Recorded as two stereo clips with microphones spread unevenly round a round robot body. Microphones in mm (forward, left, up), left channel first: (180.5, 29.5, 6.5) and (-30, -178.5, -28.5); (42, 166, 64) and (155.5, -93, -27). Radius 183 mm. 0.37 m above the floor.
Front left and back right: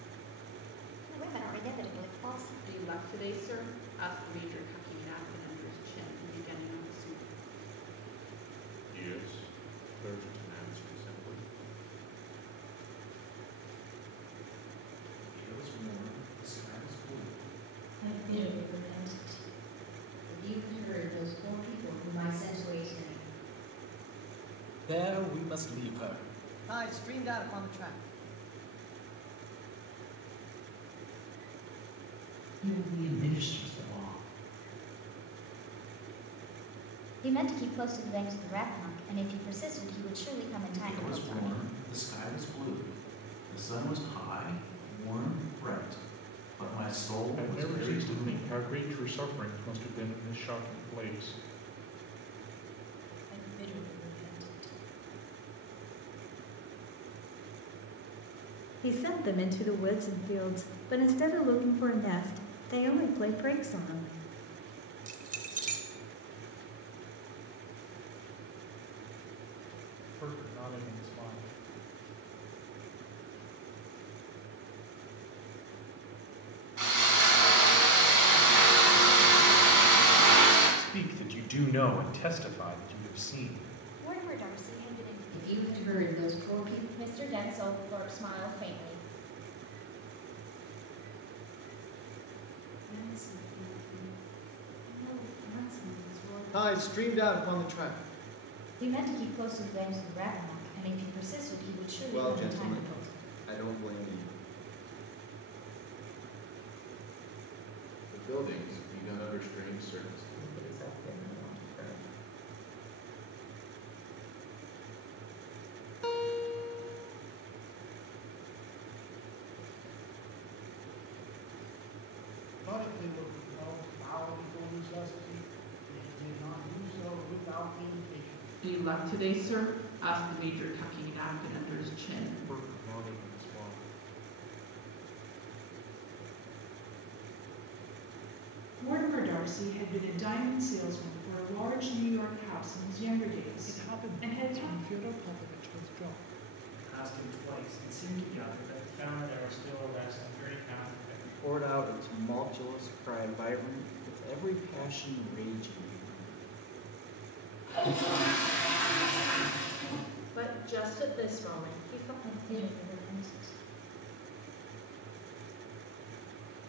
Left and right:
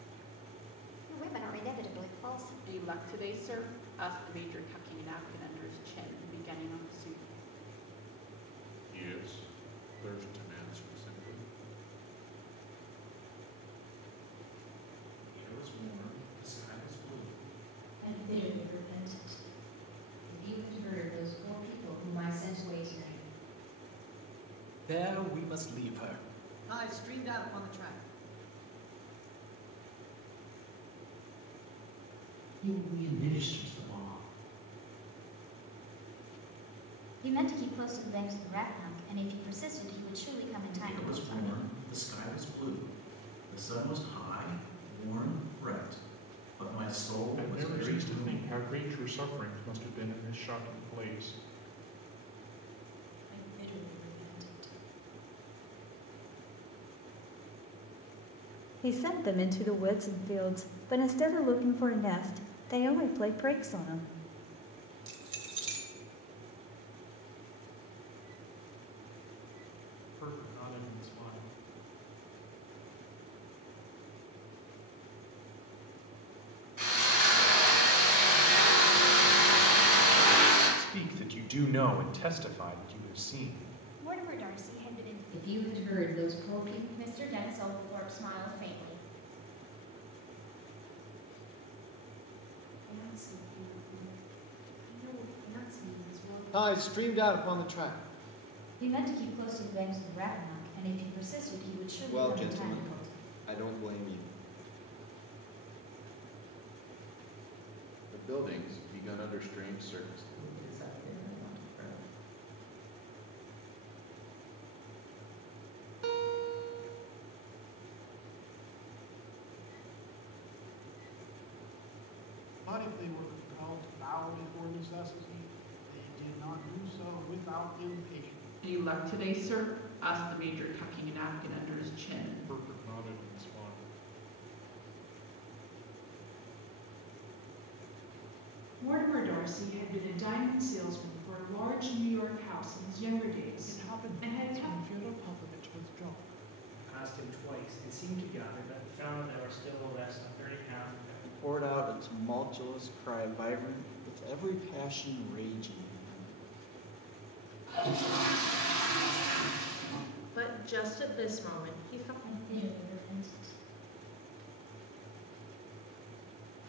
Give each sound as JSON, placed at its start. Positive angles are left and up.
{"t": 1.1, "sound": "a woman speaking", "azimuth_deg": -145, "distance_m": 1.0}
{"t": 2.7, "sound": "a woman speaking", "azimuth_deg": -10, "distance_m": 1.5}
{"t": 8.9, "sound": "a man speaking", "azimuth_deg": -50, "distance_m": 1.3}
{"t": 15.2, "sound": "a man speaking", "azimuth_deg": -75, "distance_m": 5.0}
{"t": 18.0, "sound": "a woman speaking", "azimuth_deg": -120, "distance_m": 1.9}
{"t": 20.3, "sound": "a woman speaking", "azimuth_deg": -105, "distance_m": 2.0}
{"t": 24.9, "sound": "a man speaking", "azimuth_deg": -75, "distance_m": 1.0}
{"t": 26.7, "sound": "a man speaking", "azimuth_deg": -50, "distance_m": 1.9}
{"t": 32.6, "sound": "a woman speaking", "azimuth_deg": -80, "distance_m": 2.5}
{"t": 37.2, "sound": "a woman speaking", "azimuth_deg": -50, "distance_m": 2.0}
{"t": 40.7, "sound": "a man speaking", "azimuth_deg": -35, "distance_m": 3.5}
{"t": 47.4, "sound": "a man speaking", "azimuth_deg": -45, "distance_m": 1.5}
{"t": 53.3, "sound": "a woman speaking", "azimuth_deg": -45, "distance_m": 2.5}
{"t": 58.8, "sound": "a woman speaking", "azimuth_deg": 15, "distance_m": 0.9}
{"t": 65.1, "sound": "keys jangling", "azimuth_deg": -80, "distance_m": 1.1}
{"t": 70.2, "sound": "a man speaking", "azimuth_deg": 155, "distance_m": 1.1}
{"t": 76.8, "sound": "sawing", "azimuth_deg": -120, "distance_m": 3.5}
{"t": 80.8, "sound": "a man speaking", "azimuth_deg": -20, "distance_m": 1.2}
{"t": 84.0, "sound": "a woman speaking", "azimuth_deg": -30, "distance_m": 1.8}
{"t": 85.3, "sound": "a woman speaking", "azimuth_deg": -140, "distance_m": 4.0}
{"t": 87.0, "sound": "a woman speaking", "azimuth_deg": -70, "distance_m": 1.6}
{"t": 92.9, "sound": "a woman speaking", "azimuth_deg": -100, "distance_m": 3.5}
{"t": 96.5, "sound": "a man speaking", "azimuth_deg": 25, "distance_m": 0.9}
{"t": 98.8, "sound": "a woman speaking", "azimuth_deg": -85, "distance_m": 1.8}
{"t": 102.1, "sound": "a man speaking", "azimuth_deg": 35, "distance_m": 1.1}
{"t": 108.1, "sound": "a man speaking", "azimuth_deg": 0, "distance_m": 1.2}
{"t": 110.4, "sound": "a woman speaking", "azimuth_deg": -45, "distance_m": 5.0}
{"t": 116.0, "sound": "a guitar", "azimuth_deg": -40, "distance_m": 1.5}
{"t": 122.6, "sound": "a man speaking", "azimuth_deg": 115, "distance_m": 1.1}
{"t": 128.6, "sound": "a woman speaking", "azimuth_deg": -60, "distance_m": 3.0}
{"t": 132.5, "sound": "a man speaking", "azimuth_deg": -50, "distance_m": 1.4}
{"t": 138.8, "sound": "a woman speaking", "azimuth_deg": -65, "distance_m": 4.5}
{"t": 143.7, "sound": "a woman speaking", "azimuth_deg": -95, "distance_m": 1.1}
{"t": 146.8, "sound": "a man speaking", "azimuth_deg": -100, "distance_m": 4.5}
{"t": 148.8, "sound": "a man speaking", "azimuth_deg": -80, "distance_m": 5.0}
{"t": 151.2, "sound": "a man speaking", "azimuth_deg": 15, "distance_m": 0.8}
{"t": 157.7, "sound": "a toilet flushing", "azimuth_deg": -40, "distance_m": 3.0}
{"t": 160.3, "sound": "a woman speaking", "azimuth_deg": 80, "distance_m": 1.2}
{"t": 162.2, "sound": "a woman speaking", "azimuth_deg": -55, "distance_m": 3.0}